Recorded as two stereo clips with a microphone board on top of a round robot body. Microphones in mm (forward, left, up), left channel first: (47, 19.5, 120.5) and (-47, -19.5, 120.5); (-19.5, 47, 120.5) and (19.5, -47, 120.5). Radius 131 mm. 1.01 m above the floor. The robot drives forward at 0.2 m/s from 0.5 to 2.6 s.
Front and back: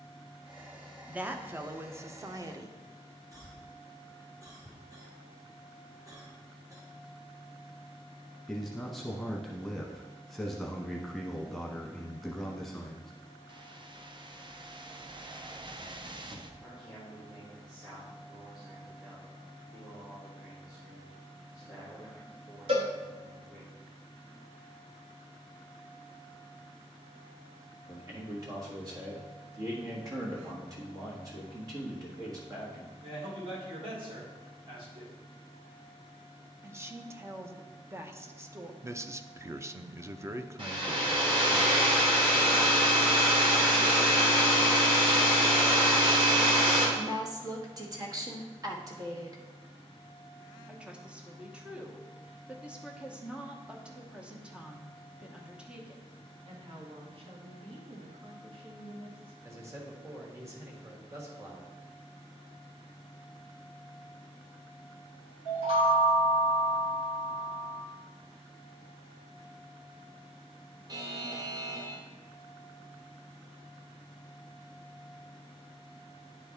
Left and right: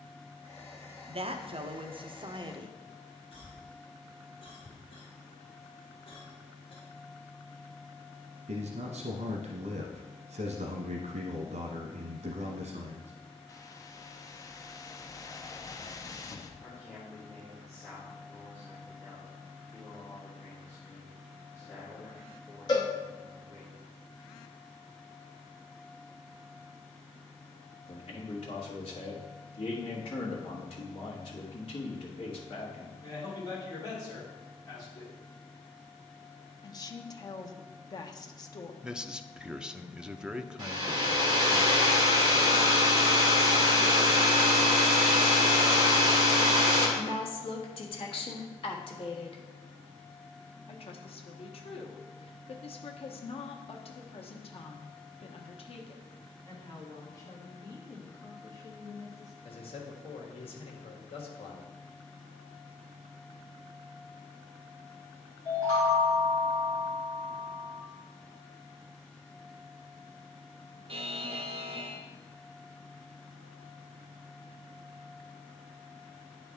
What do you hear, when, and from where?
1.1 s a woman speaking: 80° right, 0.8 m; by 2.8 s 105° right, 0.8 m
3.3 s a cough: 145° left, 1.8 m
8.5 s a man speaking: 65° right, 0.8 m
13.5 s a whoosh: 165° left, 0.7 m
16.6 s a man speaking: straight behind, 3.5 m
22.7 s a cowbell: 165° left, 0.7 m
27.9 s a man speaking: 150° left, 1.5 m
33.0 s a man speaking: 165° left, 3 m
36.6 s a woman speaking: 145° left, 0.9 m
38.8 s a man speaking: 140° right, 0.6 m
40.6 s a hair dryer: 120° right, 2 m
47.0 s a woman speaking: 150° left, 1.3 m
50.7 s a woman speaking: 125° left, 1.1 m
56.5 s a woman speaking: 170° left, 1.7 m
59.4 s a man speaking: 140° left, 1.7 m
65.5 s a chime: straight behind, 3 m
70.9 s a buzzer: 105° right, 0.7 m